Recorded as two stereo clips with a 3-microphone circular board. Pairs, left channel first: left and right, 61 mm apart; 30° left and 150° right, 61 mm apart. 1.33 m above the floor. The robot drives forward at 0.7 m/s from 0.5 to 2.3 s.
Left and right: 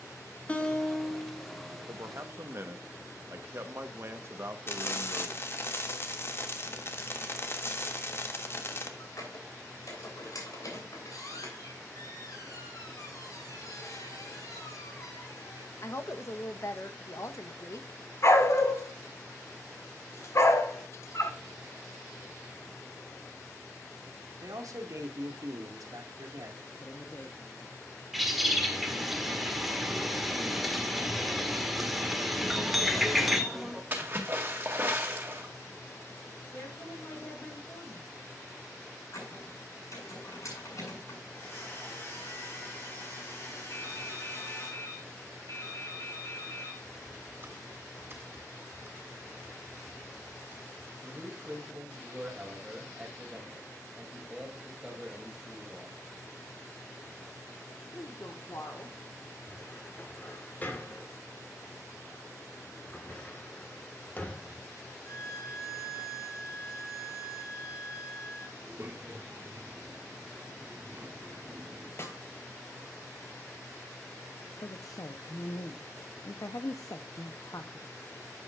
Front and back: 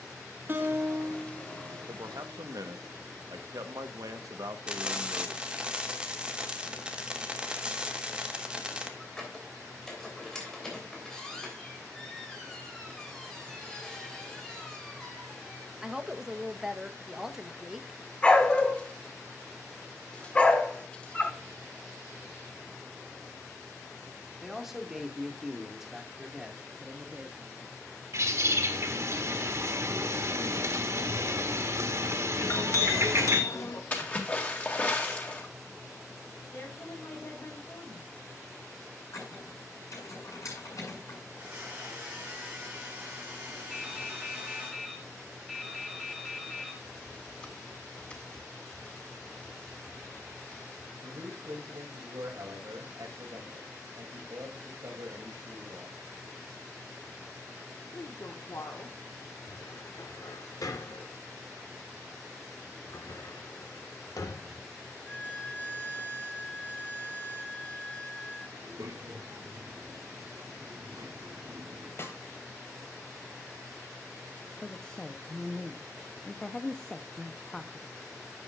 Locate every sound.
0.5 s a guitar: 160° left, 1.4 m; by 2.8 s 170° left, 2.5 m
1.9 s a man speaking: 125° right, 0.9 m; by 5.7 s 135° right, 1.1 m
4.7 s frying: 135° left, 1.3 m
9.0 s a squeak: 110° left, 3.5 m
15.8 s a woman speaking: 125° left, 1.0 m
18.2 s a dog barking: 95° left, 1.3 m
24.4 s a man speaking: 65° right, 1.8 m
26.8 s a man speaking: 145° left, 1.0 m
28.1 s a bird: 175° right, 1.5 m
32.4 s a clink: straight ahead, 1.3 m
33.9 s a splash: 30° right, 2.5 m
36.5 s a woman speaking: 70° left, 4.5 m
39.1 s a squeak: 60° left, 7.5 m
41.3 s a blender: 140° left, 5 m
43.7 s dripping: 120° left, 2 m
46.8 s typing on a keyboard: 40° right, 3 m
51.0 s a man speaking: 165° right, 2.5 m
57.9 s a woman speaking: 60° left, 1.6 m
59.5 s a cupboard door: 35° left, 1.5 m
65.0 s a violin: 90° left, 1.4 m
68.6 s a child speaking: 145° right, 1.7 m
72.0 s a snare drum: 60° left, 1.6 m
74.6 s a woman speaking: 105° left, 0.7 m